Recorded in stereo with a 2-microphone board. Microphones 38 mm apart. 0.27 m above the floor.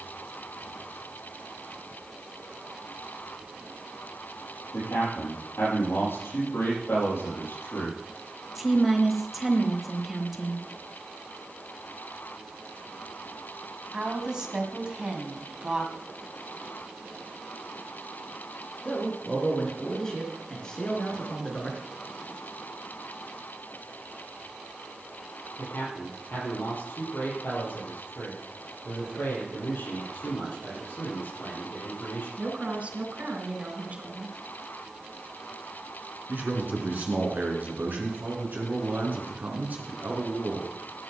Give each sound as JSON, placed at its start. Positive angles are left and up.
{"t": 4.7, "sound": "a man speaking", "side_deg": 80, "distance_m": 7.0}
{"t": 8.6, "sound": "a woman speaking", "side_deg": -5, "distance_m": 1.1}
{"t": 13.9, "sound": "a woman speaking", "side_deg": -20, "distance_m": 2.5}
{"t": 18.9, "sound": "a man speaking", "side_deg": 20, "distance_m": 4.0}
{"t": 25.6, "sound": "a man speaking", "side_deg": 60, "distance_m": 8.5}
{"t": 32.4, "sound": "a woman speaking", "side_deg": -35, "distance_m": 3.0}
{"t": 36.3, "sound": "a man speaking", "side_deg": -50, "distance_m": 3.5}